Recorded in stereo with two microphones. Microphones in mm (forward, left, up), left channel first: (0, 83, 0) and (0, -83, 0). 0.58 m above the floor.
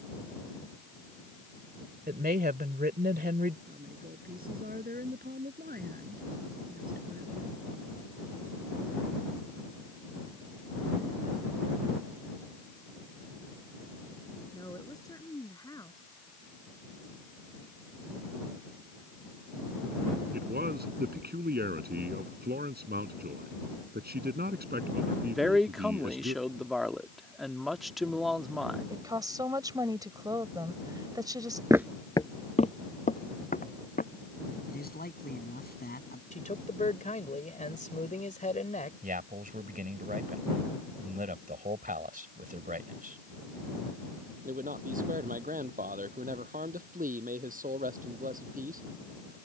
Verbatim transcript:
It may have been written in Henry... How many gold pieces are there in the palm of my hand? No, it was certainly the house. It was the peculiarity of Florence Mountjoy that she did not expect other people Very to comely be showed the varlet, and much to Milan's mind. It cost so much money to clothe them that she just... It is likely enough that... She took the bird kindly, and smoothing his head and neck... The apples were beginning to ripen, and lit up the whole palace with their brightness. It would not be spared my grandfather, who never harmed a flea, may his soul rest in blessed peace.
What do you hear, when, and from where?
2.1 s a woman speaking: 70° right (ahead or behind)
3.7 s a woman speaking: 65° right (ahead or behind)
14.5 s a woman speaking: 20° left (ahead or behind)
20.3 s a man speaking: 75° right (ahead or behind)
25.4 s a man speaking: centre (ahead or behind)
28.9 s a woman speaking: 25° right (ahead or behind)
31.7 s footsteps: 20° right (ahead or behind); by 34.1 s 55° left (ahead or behind)
34.7 s a man speaking: 70° left (ahead or behind)
36.3 s a man speaking: 50° left (ahead or behind)
39.0 s a man speaking: 55° right (ahead or behind)
44.5 s a man speaking: 55° right (ahead or behind)